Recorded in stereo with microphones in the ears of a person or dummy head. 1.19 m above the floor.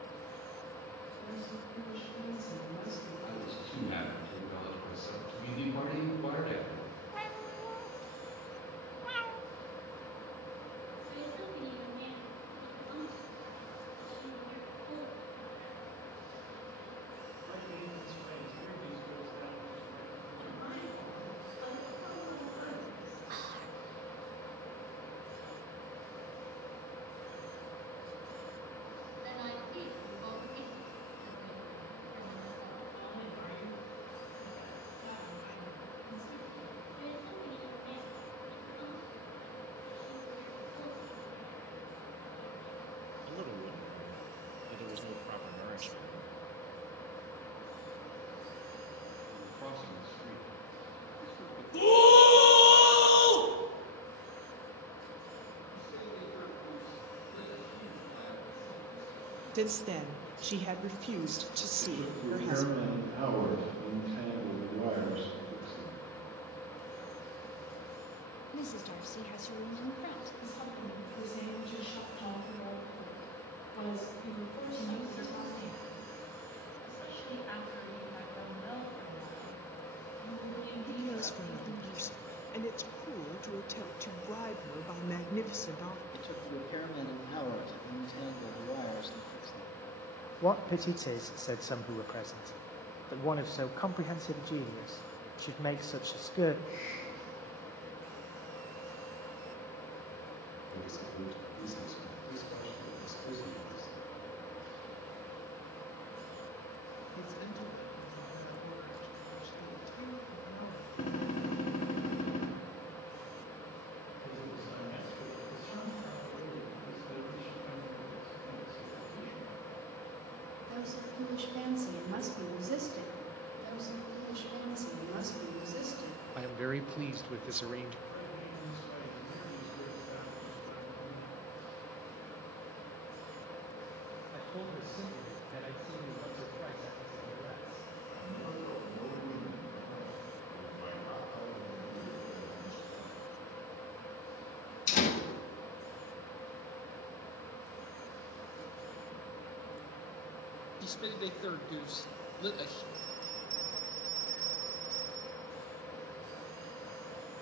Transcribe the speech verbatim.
A little wouldn't hurt if there was no proper nourishment. Since then, she had refused to see her husband. Hours untangle the wires to fix them. Missus Darcy has her rooms in the front. Something was able to shut off the wall cold was you force to use circumstances, especially after you have done well for a while. You will be he cares for another person, and it's cruel to attempt to bribe her by magnificent offers. It took the repairman an hour to untangle the wires and fix them. What pity 'tis, said some who were present, that one of so comprehensive a genius should make such a skirt. Excellent business, especially as business. His intellect was a bad word which the attainment of knowledge. His design expert concerned primarily is that he should find a fantasy education. Dose of foolish fancy and must be resisted. Dose of foolish fancy and must be resisted. I am very pleased with this arrangement. I told her simply that I'd seen you once or twice after cigarettes. I never felt more relieved in my life than when I got out of the theater at lunchtime. He spitted a third goose, lit a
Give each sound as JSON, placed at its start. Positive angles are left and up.
{"t": 1.1, "sound": "a woman speaking", "side_deg": 40, "distance_m": 5.5}
{"t": 3.2, "sound": "a man speaking", "side_deg": 40, "distance_m": 4.5}
{"t": 7.1, "sound": "a cat meowing", "side_deg": 5, "distance_m": 0.7}
{"t": 11.1, "sound": "a woman speaking", "side_deg": -55, "distance_m": 8.0}
{"t": 17.5, "sound": "a man speaking", "side_deg": -60, "distance_m": 9.0}
{"t": 20.3, "sound": "a woman speaking", "side_deg": 85, "distance_m": 7.5}
{"t": 23.3, "sound": "whispering", "side_deg": -45, "distance_m": 0.7}
{"t": 29.2, "sound": "a woman speaking", "side_deg": -65, "distance_m": 8.0}
{"t": 32.9, "sound": "a woman speaking", "side_deg": 55, "distance_m": 3.0}
{"t": 37.0, "sound": "a woman speaking", "side_deg": 40, "distance_m": 5.5}
{"t": 43.3, "sound": "a man speaking", "side_deg": -25, "distance_m": 0.6}
{"t": 49.3, "sound": "a man speaking", "side_deg": 0, "distance_m": 1.5}
{"t": 51.7, "sound": "a scream", "side_deg": 55, "distance_m": 2.0}
{"t": 55.7, "sound": "a man speaking", "side_deg": 65, "distance_m": 3.5}
{"t": 59.5, "sound": "a woman speaking", "side_deg": -20, "distance_m": 0.6}
{"t": 61.8, "sound": "a man speaking", "side_deg": -40, "distance_m": 3.0}
{"t": 68.5, "sound": "a woman speaking", "side_deg": 45, "distance_m": 1.1}
{"t": 70.4, "sound": "a woman speaking", "side_deg": 35, "distance_m": 7.5}
{"t": 74.7, "sound": "a woman speaking", "side_deg": 10, "distance_m": 6.5}
{"t": 80.9, "sound": "a woman speaking", "side_deg": 15, "distance_m": 0.6}
{"t": 86.1, "sound": "a man speaking", "side_deg": 25, "distance_m": 1.4}
{"t": 90.4, "sound": "a man speaking", "side_deg": 20, "distance_m": 0.5}
{"t": 96.7, "sound": "a hiss", "side_deg": 75, "distance_m": 4.5}
{"t": 100.7, "sound": "a man speaking", "side_deg": 70, "distance_m": 4.0}
{"t": 107.2, "sound": "a woman speaking", "side_deg": 75, "distance_m": 1.4}
{"t": 111.0, "sound": "a gunshot", "side_deg": 45, "distance_m": 1.4}
{"t": 114.2, "sound": "a man speaking", "side_deg": 25, "distance_m": 4.0}
{"t": 120.6, "sound": "a woman speaking", "side_deg": -50, "distance_m": 2.0}
{"t": 123.5, "sound": "a woman speaking", "side_deg": -80, "distance_m": 4.0}
{"t": 126.3, "sound": "a man speaking", "side_deg": -5, "distance_m": 0.7}
{"t": 128.1, "sound": "a man speaking", "side_deg": 65, "distance_m": 3.0}
{"t": 134.3, "sound": "a man speaking", "side_deg": -5, "distance_m": 1.5}
{"t": 138.1, "sound": "a man speaking", "side_deg": 45, "distance_m": 5.5}
{"t": 144.9, "sound": "a door slam", "side_deg": 45, "distance_m": 0.8}
{"t": 150.8, "sound": "a man speaking", "side_deg": 30, "distance_m": 1.0}
{"t": 152.9, "sound": "a bell", "side_deg": -75, "distance_m": 4.5}